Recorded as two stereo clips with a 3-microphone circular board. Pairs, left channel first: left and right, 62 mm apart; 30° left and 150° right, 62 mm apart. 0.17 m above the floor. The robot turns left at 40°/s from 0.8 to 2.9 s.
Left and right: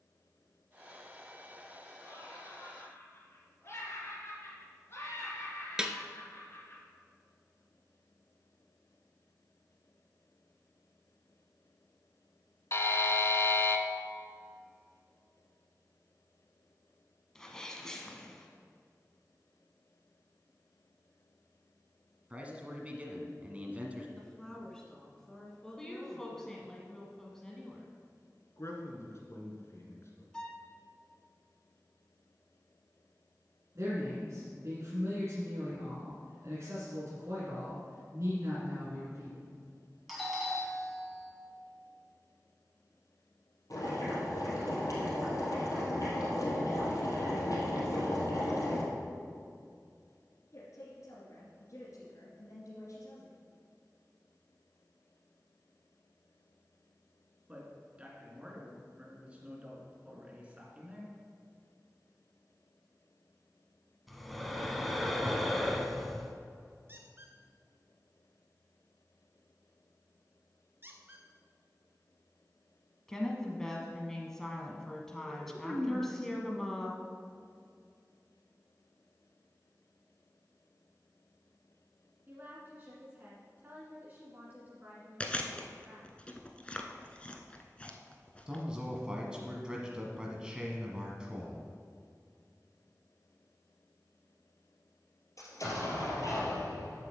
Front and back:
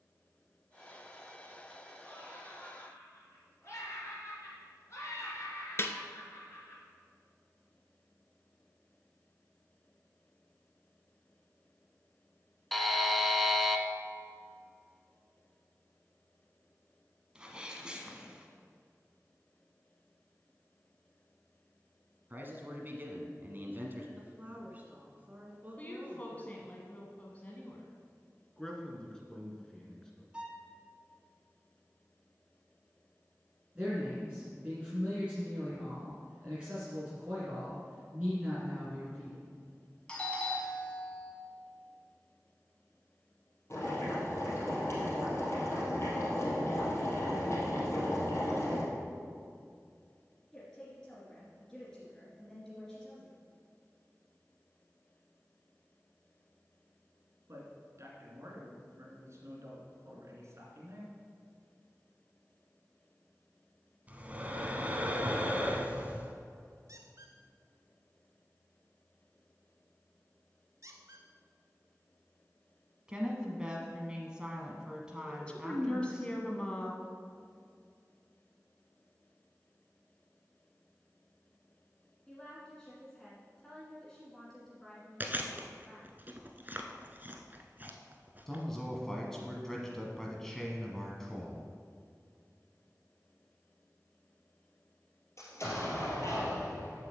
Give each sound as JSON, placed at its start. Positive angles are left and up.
{"t": 2.0, "sound": "laughter", "azimuth_deg": 90, "distance_m": 2.5}
{"t": 5.8, "sound": "a snare drum", "azimuth_deg": -10, "distance_m": 0.7}
{"t": 12.7, "sound": "a buzzer", "azimuth_deg": 120, "distance_m": 0.7}
{"t": 17.4, "sound": "a sneeze", "azimuth_deg": 160, "distance_m": 1.1}
{"t": 22.3, "sound": "a man speaking", "azimuth_deg": -140, "distance_m": 1.3}
{"t": 24.2, "sound": "a woman speaking", "azimuth_deg": 165, "distance_m": 1.9}
{"t": 25.8, "sound": "a woman speaking", "azimuth_deg": 20, "distance_m": 1.2}
{"t": 28.6, "sound": "a man speaking", "azimuth_deg": 105, "distance_m": 1.7}
{"t": 30.3, "sound": "a violin", "azimuth_deg": 155, "distance_m": 1.1}
{"t": 33.8, "sound": "a man speaking", "azimuth_deg": -80, "distance_m": 2.5}
{"t": 40.1, "sound": "a doorbell", "azimuth_deg": -5, "distance_m": 1.9}
{"t": 43.7, "sound": "boiling", "azimuth_deg": 70, "distance_m": 3.0}
{"t": 50.5, "sound": "a woman speaking", "azimuth_deg": 105, "distance_m": 2.5}
{"t": 57.5, "sound": "a man speaking", "azimuth_deg": -155, "distance_m": 2.5}
{"t": 64.1, "sound": "breathing", "azimuth_deg": 180, "distance_m": 1.0}
{"t": 66.9, "sound": "a squeak", "azimuth_deg": -140, "distance_m": 1.1}
{"t": 73.1, "sound": "a woman speaking", "azimuth_deg": 160, "distance_m": 1.0}
{"t": 75.3, "sound": "a woman speaking", "azimuth_deg": 15, "distance_m": 1.1}
{"t": 82.3, "sound": "a woman speaking", "azimuth_deg": -45, "distance_m": 1.6}
{"t": 85.2, "sound": "chewing", "azimuth_deg": 160, "distance_m": 0.9}
{"t": 88.5, "sound": "a man speaking", "azimuth_deg": -40, "distance_m": 1.2}
{"t": 95.4, "sound": "an explosion", "azimuth_deg": 65, "distance_m": 2.5}